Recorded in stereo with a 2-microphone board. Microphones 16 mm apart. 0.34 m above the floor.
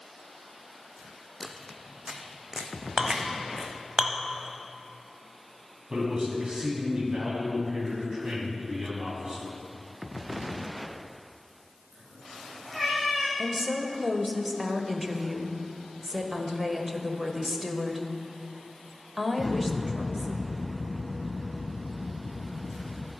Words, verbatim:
But it was an exceedingly valuable period of training to the young officer. And so closes our interview, said Andrea to the worthy steward. I wish the trunks.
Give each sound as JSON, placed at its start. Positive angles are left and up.
{"t": 1.4, "sound": "footsteps", "side_deg": 5, "distance_m": 1.0}
{"t": 3.0, "sound": "a clink", "side_deg": -30, "distance_m": 1.1}
{"t": 5.9, "sound": "a man speaking", "side_deg": -60, "distance_m": 2.5}
{"t": 11.9, "sound": "a cat meowing", "side_deg": 20, "distance_m": 4.5}
{"t": 13.4, "sound": "a woman speaking", "side_deg": -25, "distance_m": 1.0}
{"t": 19.4, "sound": "an explosion", "side_deg": 15, "distance_m": 0.9}